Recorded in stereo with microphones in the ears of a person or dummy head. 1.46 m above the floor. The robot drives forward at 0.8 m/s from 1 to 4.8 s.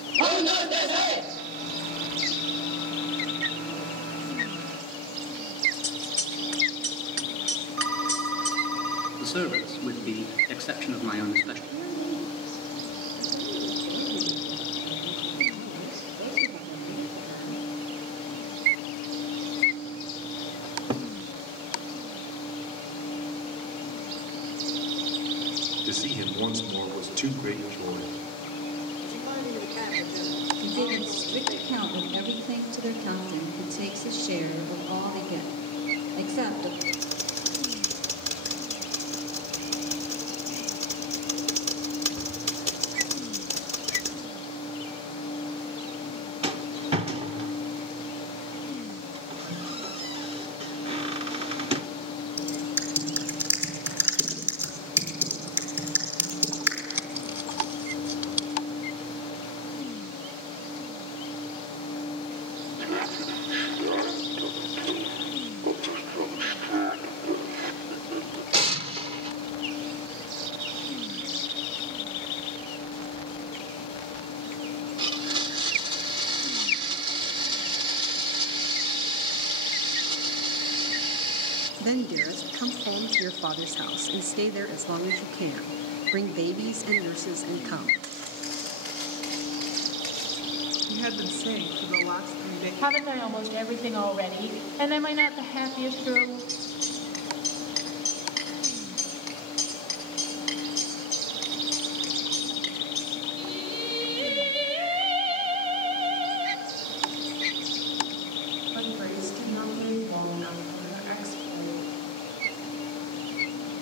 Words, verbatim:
The servants, with the exception of my own special. To see him once more was too great joy. Keeping a strict account of everything to their captain, who takes his share of all they get, except the Then, dearest, come home to your father's house and stay there as long as you can. Bring babies and nurses and come. You have been saying for the last three days. Haven't I almost everything already? And am I not the happiest girl?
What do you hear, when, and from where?
0.2 s a shout: 30° right (ahead or behind), 2.5 m; by 1.2 s 35° right (ahead or behind), 2 m
5.7 s scissors: 85° right, 1.6 m
7.8 s a phone ringing: 65° right (ahead or behind), 2.5 m
9.2 s a man speaking: 5° left (ahead or behind), 3.5 m
11.7 s a woman speaking: 55° right (ahead or behind), 2.5 m
20.6 s a cupboard door: 25° right (ahead or behind), 0.8 m
25.9 s a man speaking: 55° right (ahead or behind), 3.5 m
29.0 s a man speaking: 45° right (ahead or behind), 6 m
30.6 s a woman speaking: 55° right (ahead or behind), 3 m
36.8 s typing on a keyboard: 40° right (ahead or behind), 3 m
46.4 s a rattle: 30° right (ahead or behind), 0.8 m
52.4 s typing on a keyboard: 10° right (ahead or behind), 5.5 m
56.9 s a bird: 10° right (ahead or behind), 2.5 m
62.8 s laughter: 50° right (ahead or behind), 1.0 m
68.5 s an explosion: 35° right (ahead or behind), 1.2 m
75.0 s a blender: 25° right (ahead or behind), 0.7 m
81.8 s a woman speaking: 75° right (ahead or behind), 0.7 m
88.0 s footsteps: 60° right (ahead or behind), 4.5 m; by 90.4 s 50° right (ahead or behind), 5.5 m
90.9 s a woman speaking: 75° right (ahead or behind), 1.6 m
92.8 s a woman speaking: 15° right (ahead or behind), 3.5 m
96.4 s scissors: 20° right (ahead or behind), 8.5 m
103.4 s singing: 30° right (ahead or behind), 6 m
108.7 s a woman speaking: 70° right (ahead or behind), 9.5 m